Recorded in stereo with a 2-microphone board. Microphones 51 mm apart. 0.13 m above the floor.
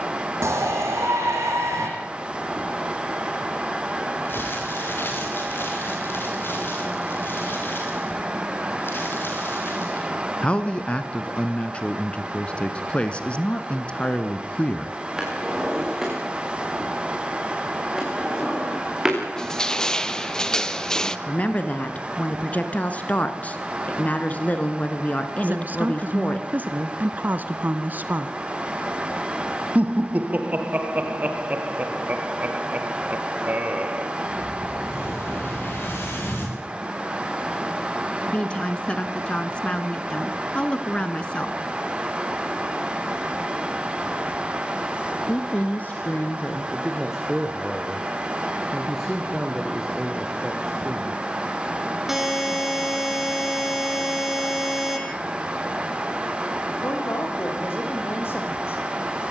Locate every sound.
0.4 s a shout: 70° right (ahead or behind), 7 m
4.2 s crumpling: 45° left (ahead or behind), 4.5 m
10.4 s a man speaking: 25° left (ahead or behind), 1.6 m
15.2 s a drawer: 10° right (ahead or behind), 7.5 m
19.4 s crushing: 15° left (ahead or behind), 0.9 m
21.3 s a woman speaking: 30° left (ahead or behind), 1.9 m
25.4 s a woman speaking: 35° right (ahead or behind), 1.3 m
29.8 s laughter: 30° right (ahead or behind), 3 m
34.2 s an explosion: 45° left (ahead or behind), 7.5 m
38.3 s a woman speaking: 25° left (ahead or behind), 1.6 m
45.3 s a woman speaking: 35° left (ahead or behind), 2 m
46.7 s a man speaking: 5° right (ahead or behind), 3 m
52.1 s a buzzer: 5° right (ahead or behind), 3.5 m
56.7 s a woman speaking: 50° left (ahead or behind), 7.5 m